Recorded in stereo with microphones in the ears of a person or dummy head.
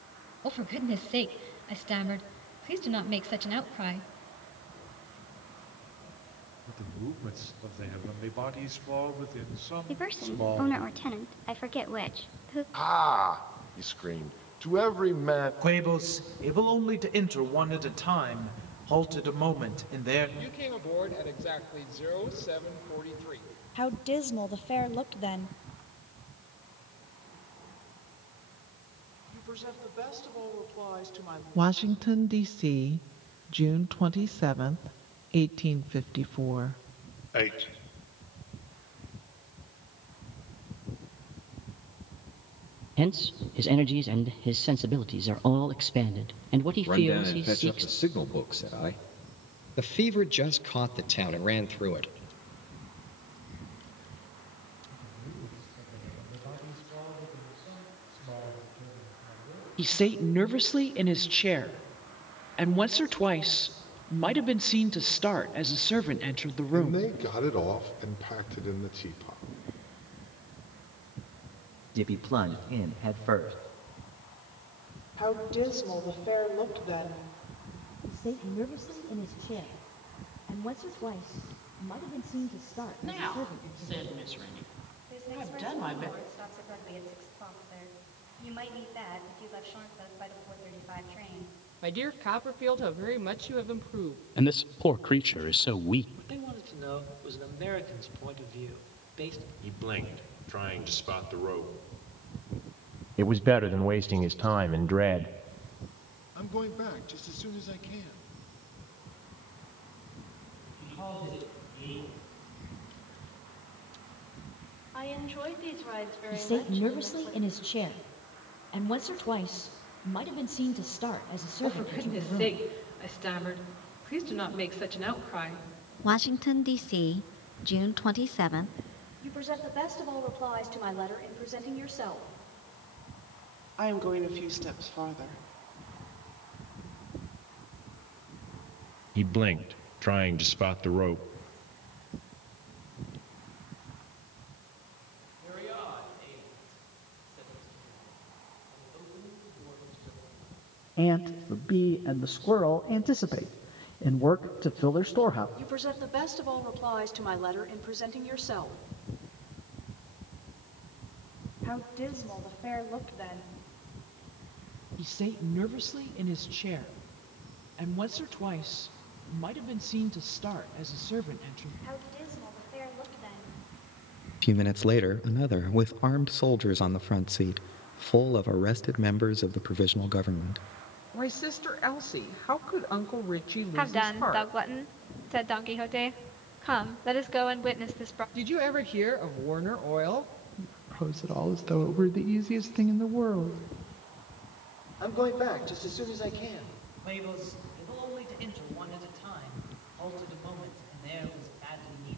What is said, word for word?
Oh, for goodness sake, I stammered. Please do not make such an outcry. But the movements of the heavenly bodies fall within some The person, small... owner or tenant, I forget which. Who... Ah! He screamed. To every man... Quabos, able only to enter one at a time, halted a moment in their... You came aboard at exactly zero seven forty-three. How dismal the fare looked then. You present the best of all replies to my... Washington, D C, June twenty-seventh, eighteen fifty-four. Eight. Hence, his energies and his sensibilities are all expanded, and what he Run feels down and he fetch seeks... up the signal book, said I. The fever just caught the town and ran through it. He sate nervously in his chair, and once or twice might have been seen to start as a servant entered the room. And they got it off and packed it in the teapot. Dippy plunged in head first. How dismal the fare looked then. He sate nervously in his chair, and once or twice might have been seen to start as now, a servant entered. Said Miss Rennie. I've done my best. Stops at Rugby at six o'clock, sir. You might need that if you left Shorncliffe by the four thirty-five train. My dear Copperfield, how very much you have improved. And this poor creature is so weak. What they wanted to know was an American's point of view, based... He blinked, trying to spot the rope. It was better than wasting his time in dread. I'm going back just as soon as I can. He called it eight. I enjoyed these rides very much. He sat nervously in his chair, and once or twice might have been seen to start as a servant. Oh, for goodness sake, I stammered. Please do not make such an outcry. Washington, D C, June twenty-seventh. You present the best of all replies to my letter in presenting yourself. I am going a few steps farther. He blinked, trying to spot the rope. Very odd, Aunt, said Mister Ant, the bee, and the squirrel anticipate and work to fill their storehouse. You present the best of all replies to my letter in presenting yourself. How dismal the fare looked then. He sat nervously in his chair, and once or twice might have been seen to start as a servant entered. How dismal the fare looked then. A few minutes later, another, with armed soldiers on the front seat, full of arrested members of the provisional government. My sister Elsie, how could Uncle Richie lose Have done, his heart? Dog Glutton, said Don Quixote. Come, let us go and witness this. Did you ever hear of Warner Oil? You propose it all as though it were the easiest thing in the world. I'm going back just as soon as I can. Quabos, able only to enter one at a time, halted a moment, and there was badly needed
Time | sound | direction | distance
0.4 | a woman speaking | 35° right (ahead or behind) | 2 m
6.7 | a man speaking | 65° right (ahead or behind) | 2.5 m
9.9 | a woman speaking | 5° left (ahead or behind) | 1.0 m
12.7 | a man speaking | centre (ahead or behind) | 1.8 m
15.6 | a man speaking | 60° right (ahead or behind) | 2.5 m
20.4 | a woman speaking | 55° left (ahead or behind) | 2.5 m
23.8 | a woman speaking | 35° left (ahead or behind) | 1.0 m
29.3 | a woman speaking | 90° right | 4.5 m
31.6 | a woman speaking | 25° right (ahead or behind) | 0.5 m
37.3 | a man speaking | 55° left (ahead or behind) | 1.2 m
43.0 | a man speaking | 30° right (ahead or behind) | 0.7 m
46.9 | a man speaking | 45° left (ahead or behind) | 1.1 m
49.8 | a man speaking | 40° left (ahead or behind) | 1.2 m
54.9 | a man speaking | 55° right (ahead or behind) | 7.5 m
59.8 | a woman speaking | 5° left (ahead or behind) | 1.4 m
66.7 | a man speaking | 40° left (ahead or behind) | 1.8 m
72.0 | a man speaking | 75° right (ahead or behind) | 1.6 m
75.2 | a woman speaking | 25° left (ahead or behind) | 4.5 m
78.1 | a woman speaking | 15° left (ahead or behind) | 3 m
83.0 | a woman speaking | 5° right (ahead or behind) | 9.5 m
85.1 | a woman speaking | 20° right (ahead or behind) | 8 m
91.8 | a woman speaking | 60° right (ahead or behind) | 1.6 m
94.4 | a man speaking | 25° left (ahead or behind) | 0.6 m
96.2 | a man speaking | 65° right (ahead or behind) | 3.5 m
99.6 | a man speaking | 75° right (ahead or behind) | 5 m
103.2 | a man speaking | 15° right (ahead or behind) | 0.6 m
106.3 | a man speaking | 65° left (ahead or behind) | 2.5 m
110.8 | a man speaking | 10° left (ahead or behind) | 10 m
114.9 | a woman speaking | 5° left (ahead or behind) | 6 m
116.3 | a woman speaking | 25° left (ahead or behind) | 2 m
121.6 | a woman speaking | centre (ahead or behind) | 5 m
126.0 | a woman speaking | 70° left (ahead or behind) | 0.6 m
129.2 | a woman speaking | 45° right (ahead or behind) | 4.5 m
133.8 | a woman speaking | 65° right (ahead or behind) | 3 m
139.2 | a man speaking | 50° right (ahead or behind) | 0.7 m
145.4 | a woman speaking | 40° right (ahead or behind) | 8 m
151.0 | a man speaking | 20° left (ahead or behind) | 0.9 m
155.6 | a woman speaking | 85° right | 3.5 m
161.6 | a woman speaking | 10° left (ahead or behind) | 4 m
165.0 | a woman speaking | 60° right (ahead or behind) | 1.6 m
171.8 | a woman speaking | centre (ahead or behind) | 6 m
174.4 | a man speaking | 50° left (ahead or behind) | 0.7 m
181.1 | a woman speaking | 20° left (ahead or behind) | 1.4 m
183.8 | a woman speaking | 5° right (ahead or behind) | 1.1 m
188.3 | a woman speaking | 40° right (ahead or behind) | 0.9 m
190.6 | a woman speaking | 5° right (ahead or behind) | 1.2 m
195.0 | a man speaking | 20° left (ahead or behind) | 5.5 m
197.0 | a man speaking | 45° right (ahead or behind) | 9.5 m